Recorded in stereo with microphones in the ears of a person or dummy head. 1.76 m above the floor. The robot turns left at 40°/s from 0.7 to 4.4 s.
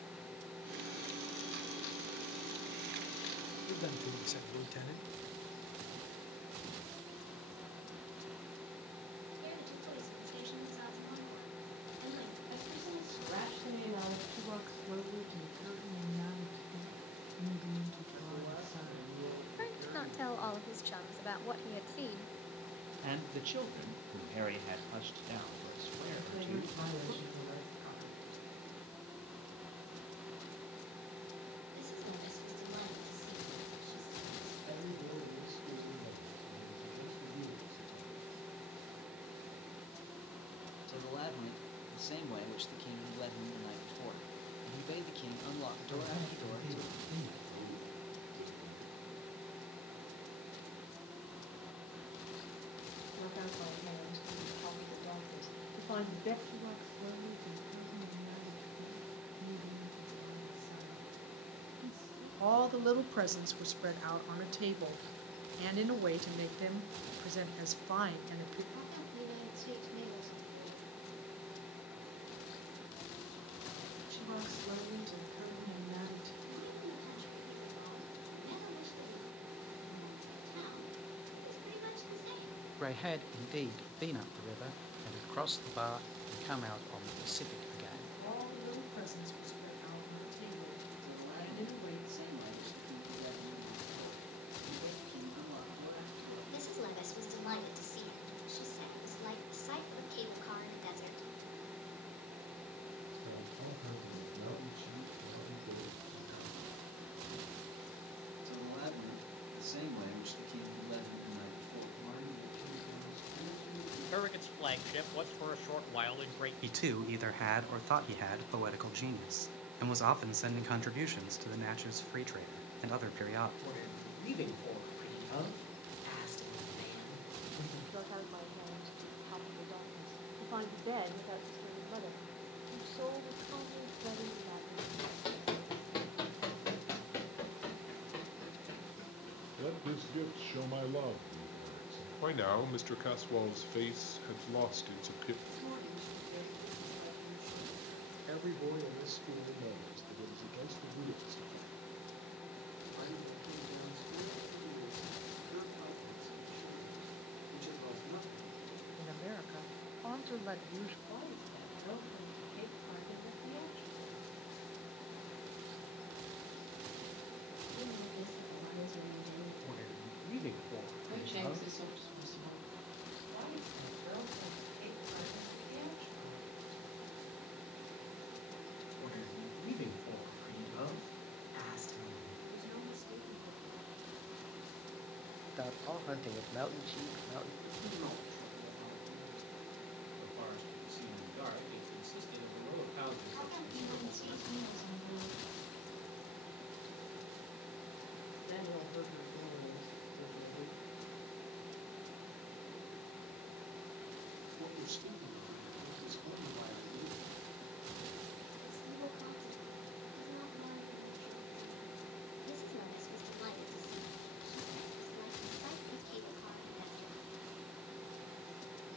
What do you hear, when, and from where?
3.7 s a man speaking: 50° left (ahead or behind), 0.6 m; by 5.1 s 80° left, 0.6 m
9.4 s a woman speaking: 80° right, 4 m
12.5 s a woman speaking: 45° right (ahead or behind), 3 m
14.3 s a woman speaking: 5° right (ahead or behind), 0.7 m
18.1 s a man speaking: 60° right (ahead or behind), 0.9 m
19.6 s a woman speaking: 10° left (ahead or behind), 0.6 m
23.0 s a man speaking: 45° right (ahead or behind), 0.9 m
26.1 s a man speaking: 80° right, 4 m
31.7 s a woman speaking: 55° right (ahead or behind), 7 m
34.6 s a man speaking: 40° right (ahead or behind), 4.5 m
40.9 s a man speaking: 30° left (ahead or behind), 1.1 m
45.9 s a man speaking: 80° right, 5 m
47.5 s a man speaking: 55° right (ahead or behind), 5.5 m
53.2 s a woman speaking: 45° left (ahead or behind), 3 m
56.5 s a woman speaking: 35° right (ahead or behind), 0.5 m
62.4 s a woman speaking: 70° right (ahead or behind), 0.8 m
68.7 s a woman speaking: 80° right, 5 m
74.1 s a woman speaking: 75° right (ahead or behind), 4.5 m
76.4 s a woman speaking: 70° right (ahead or behind), 6.5 m
82.8 s a man speaking: centre (ahead or behind), 0.6 m
88.2 s a woman speaking: 80° left, 3 m
91.0 s a man speaking: 80° right, 5 m
96.5 s a woman speaking: 75° left (ahead or behind), 3.5 m
103.1 s a man speaking: 55° right (ahead or behind), 7 m
108.5 s a man speaking: 85° right, 4 m
112.0 s a man speaking: 10° left (ahead or behind), 2.5 m
114.1 s a man speaking: 35° left (ahead or behind), 0.6 m
116.6 s a man speaking: 60° right (ahead or behind), 0.7 m
123.6 s a woman speaking: 55° left (ahead or behind), 3 m
127.9 s a woman speaking: 25° right (ahead or behind), 1.2 m
134.8 s running footsteps: 30° left (ahead or behind), 3 m; by 140.0 s 20° right (ahead or behind), 1.8 m
139.6 s a man speaking: 30° right (ahead or behind), 0.8 m
142.2 s a man speaking: 65° left (ahead or behind), 0.9 m
145.4 s a woman speaking: 65° right (ahead or behind), 6.5 m
148.3 s a man speaking: 60° right (ahead or behind), 1.3 m
152.9 s a man speaking: 80° right, 7 m
159.0 s a woman speaking: 5° right (ahead or behind), 0.5 m
161.1 s a woman speaking: 65° left (ahead or behind), 2.5 m
167.7 s a woman speaking: 90° right, 7 m
169.6 s a woman speaking: 15° left (ahead or behind), 1.3 m
171.1 s a woman speaking: 35° right (ahead or behind), 3 m
173.3 s a woman speaking: 55° right (ahead or behind), 6.5 m
179.0 s a woman speaking: 75° left (ahead or behind), 3.5 m
182.4 s a woman speaking: 80° right, 4 m
185.6 s a man speaking: centre (ahead or behind), 0.8 m
187.6 s a man speaking: 60° right (ahead or behind), 2.5 m
190.2 s a man speaking: 55° right (ahead or behind), 3.5 m
193.3 s a woman speaking: 85° right, 7.5 m
198.4 s a woman speaking: 70° left (ahead or behind), 1.6 m
204.6 s a man speaking: 75° right (ahead or behind), 3.5 m
208.6 s a woman speaking: 55° right (ahead or behind), 5 m
212.5 s a woman speaking: 80° left, 1.2 m